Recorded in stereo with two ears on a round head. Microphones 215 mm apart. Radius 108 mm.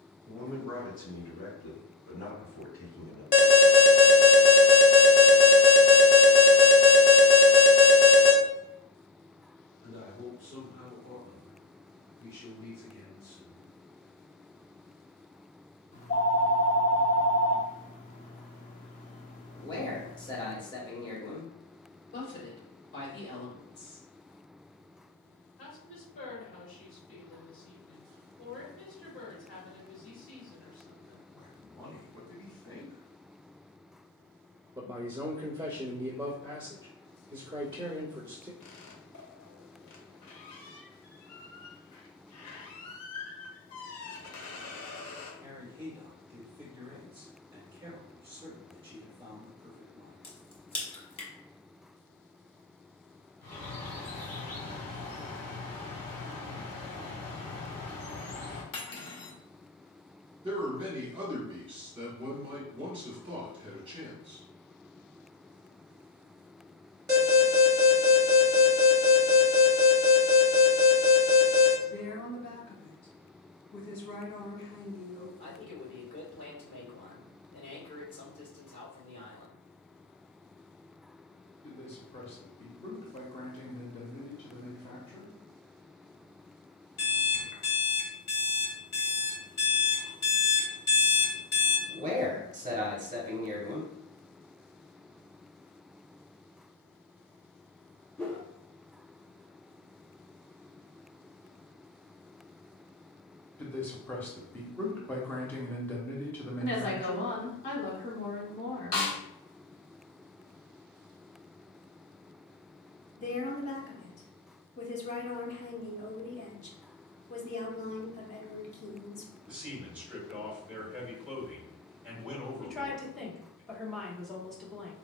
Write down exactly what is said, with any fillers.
The woman brought it to me directly, but not before taking it up. And I hope somehow or other we shall meet again soon. Where? Said I, stepping near him. Buffeted by the elements. Ask Miss Bird how she's feeling this evening, or if Mister Bird's having a busy season or something. Money, what did he think? But by his own confession in the above passage, his criterion for sti- Aaron Haydock did figure eights, and Carol was certain that she had found the perfect one. There are many other beasts that one might once have thought had a chance. There on the back of it, with his right arm hanging over. I think it would be a good plan to make one, and anchor it some distance out from the island. Did they suppress the proof by granting the indemnity to the manufacturer? Where? Said I, stepping near him. Did they suppress the beetroot by granting an indemnity to the manufacturer? And as I go on, I love her more and more. There on the back of it, with his right arm hanging over the edge, was the outline of Edward Keene's. The seamen stripped off their heavy clothing and went over. She tried to think, but her mind was almost a blank.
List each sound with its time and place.
0.3 s a man speaking: 5° right (ahead or behind), 1.1 m; by 3.2 s 75° left (ahead or behind), 3.5 m
3.3 s an alarm: 35° left (ahead or behind), 0.7 m
9.8 s a man speaking: 35° left (ahead or behind), 1.5 m
15.9 s a phone ringing: 30° left (ahead or behind), 0.7 m
19.6 s a man speaking: 20° left (ahead or behind), 0.7 m
22.1 s a woman speaking: 45° left (ahead or behind), 1.6 m
25.6 s a woman speaking: 55° left (ahead or behind), 2.0 m
31.3 s a man speaking: 15° left (ahead or behind), 1.0 m
34.8 s a man speaking: 20° right (ahead or behind), 1.4 m
38.6 s a squeak: 70° left (ahead or behind), 0.8 m
45.4 s a man speaking: 20° right (ahead or behind), 1.2 m
50.2 s a crack: 25° left (ahead or behind), 0.8 m
53.4 s a bird: 70° left (ahead or behind), 2.0 m
58.7 s cutlery clinking: 55° left (ahead or behind), 0.9 m
60.4 s a man speaking: 20° right (ahead or behind), 1.0 m
67.1 s an alarm: 15° right (ahead or behind), 1.2 m
71.9 s a woman speaking: 65° left (ahead or behind), 1.8 m
75.4 s a man speaking: 45° left (ahead or behind), 2.0 m
81.6 s a man speaking: 25° left (ahead or behind), 0.7 m
87.0 s an alarm clock: 40° left (ahead or behind), 1.2 m
91.9 s a man speaking: 35° right (ahead or behind), 0.9 m
98.2 s a whoosh: 5° left (ahead or behind), 0.7 m
103.6 s a man speaking: 10° left (ahead or behind), 0.7 m
106.6 s a woman speaking: 30° left (ahead or behind), 1.1 m
108.9 s a snare drum: 40° left (ahead or behind), 1.0 m
113.2 s a woman speaking: 30° left (ahead or behind), 0.7 m
119.5 s a man speaking: 5° right (ahead or behind), 1.1 m
122.6 s a woman speaking: centre (ahead or behind), 0.8 m